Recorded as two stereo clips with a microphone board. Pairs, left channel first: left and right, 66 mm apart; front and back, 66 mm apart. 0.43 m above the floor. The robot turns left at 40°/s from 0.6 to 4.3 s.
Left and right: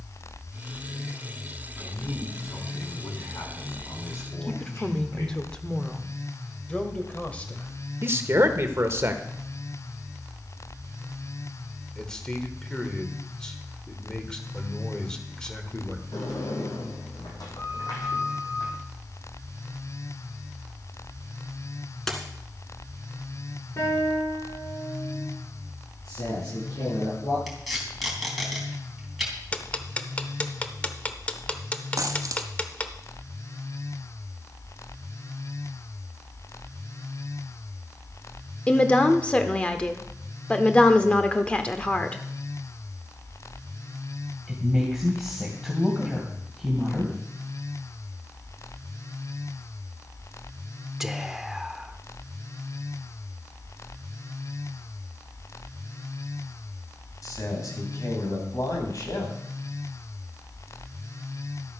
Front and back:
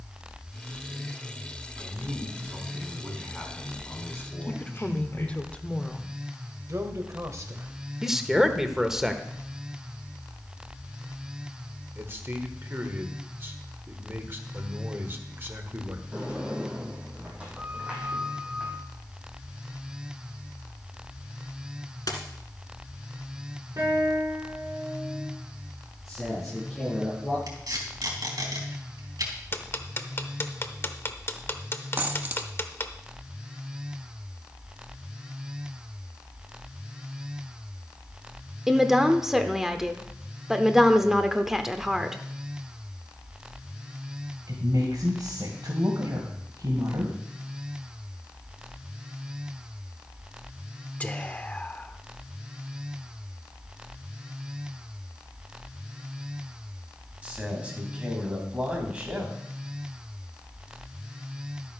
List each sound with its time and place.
1.8 s a man speaking: 150° left, 5 m; by 5.4 s 50° left, 5 m
4.4 s a woman speaking: 35° left, 1.0 m
6.7 s a man speaking: 155° left, 1.8 m
8.0 s a man speaking: 100° right, 1.2 m
11.9 s a man speaking: 160° left, 1.5 m
16.1 s a sliding door: 110° left, 3 m
22.1 s a dropped coin: 5° left, 1.7 m
23.8 s a guitar: 130° left, 7 m
26.1 s a man speaking: 85° left, 6.5 m
27.5 s tape being pulled: straight behind, 3.5 m
29.5 s ticking: 30° left, 0.9 m
32.0 s a dropped coin: 120° right, 1.3 m
38.7 s a woman speaking: 110° left, 0.8 m
44.5 s a woman speaking: straight behind, 2.5 m
51.0 s whispering: 15° right, 0.7 m
57.2 s a man speaking: 110° left, 3.5 m